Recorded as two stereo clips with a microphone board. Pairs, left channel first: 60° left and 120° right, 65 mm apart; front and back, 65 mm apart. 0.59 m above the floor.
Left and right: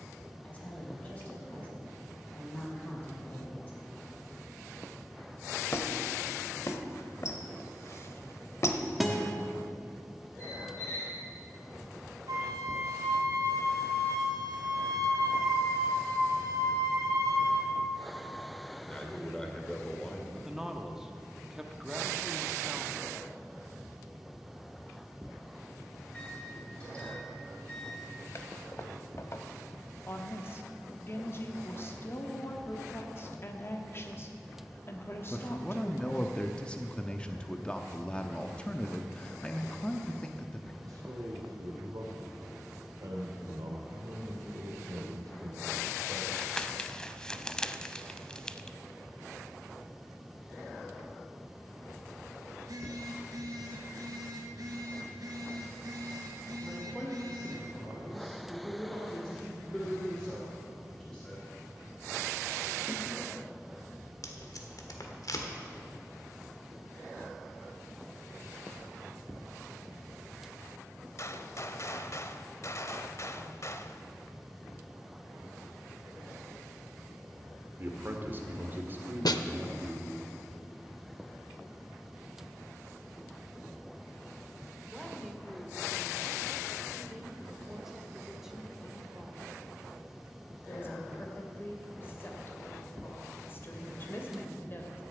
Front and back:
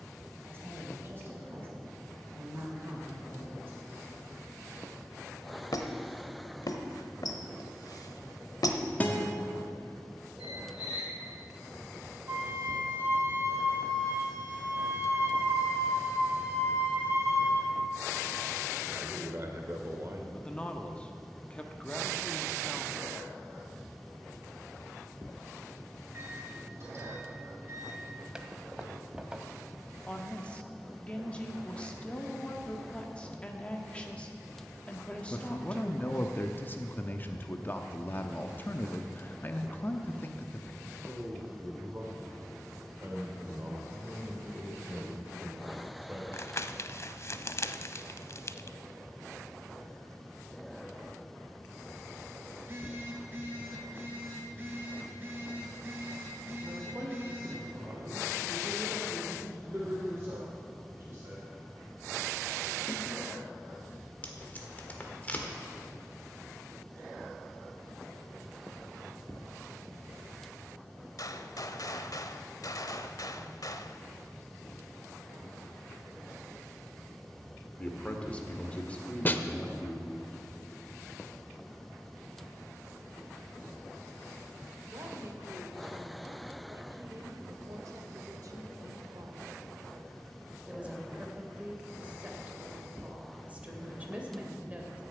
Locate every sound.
0.4 s a woman speaking: 125° left, 4 m
5.7 s a squeak: 20° left, 1.0 m
9.0 s a guitar: 35° right, 1.3 m
10.4 s a squeak: 100° left, 5 m
12.3 s a flute: 125° right, 3.5 m
18.9 s a man speaking: 135° left, 1.7 m
20.3 s a man speaking: 50° right, 1.0 m
26.0 s a microwave: 130° left, 4.5 m
28.4 s a toilet flushing: 105° left, 0.9 m
30.1 s a woman speaking: 60° left, 1.2 m
35.3 s a man speaking: straight ahead, 0.7 m
40.8 s a man speaking: 120° right, 2 m
46.3 s crumpling: 15° right, 0.5 m
52.5 s a phone buzzing: 125° right, 2.5 m
56.6 s a man speaking: 135° left, 2 m
62.9 s a snare drum: 60° right, 1.5 m
64.2 s tape being pulled: 60° left, 1.5 m
71.2 s a gunshot: 20° left, 0.6 m
77.8 s a man speaking: 70° right, 1.6 m
79.2 s a snare drum: 60° left, 0.6 m
84.9 s a woman speaking: 155° left, 1.6 m
90.7 s a woman speaking: 110° left, 2 m